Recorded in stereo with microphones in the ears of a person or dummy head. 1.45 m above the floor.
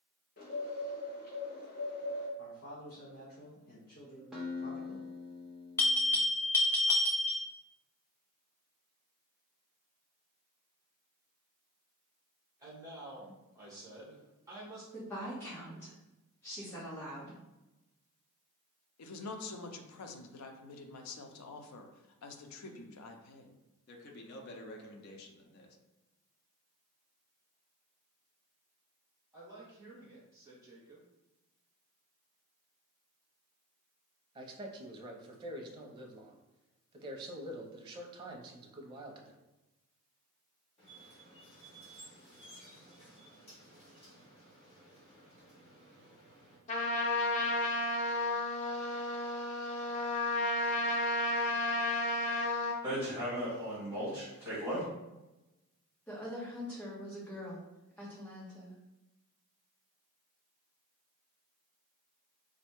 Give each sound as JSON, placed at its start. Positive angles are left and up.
{"t": 0.4, "sound": "a bird", "side_deg": 45, "distance_m": 1.2}
{"t": 2.4, "sound": "a man speaking", "side_deg": 50, "distance_m": 1.4}
{"t": 4.3, "sound": "a guitar", "side_deg": 0, "distance_m": 0.8}
{"t": 5.8, "sound": "a bell", "side_deg": 15, "distance_m": 0.5}
{"t": 12.6, "sound": "a man speaking", "side_deg": -10, "distance_m": 1.2}
{"t": 14.9, "sound": "a woman speaking", "side_deg": 15, "distance_m": 1.0}
{"t": 19.0, "sound": "a woman speaking", "side_deg": 85, "distance_m": 0.5}
{"t": 23.9, "sound": "a man speaking", "side_deg": 45, "distance_m": 0.5}
{"t": 29.3, "sound": "a woman speaking", "side_deg": -10, "distance_m": 1.8}
{"t": 34.4, "sound": "a man speaking", "side_deg": -25, "distance_m": 0.7}
{"t": 40.8, "sound": "a squeak", "side_deg": 35, "distance_m": 1.7}
{"t": 46.7, "sound": "a trumpet", "side_deg": 35, "distance_m": 0.6}
{"t": 52.8, "sound": "hammering", "side_deg": -5, "distance_m": 1.9}
{"t": 56.1, "sound": "a woman speaking", "side_deg": 10, "distance_m": 1.2}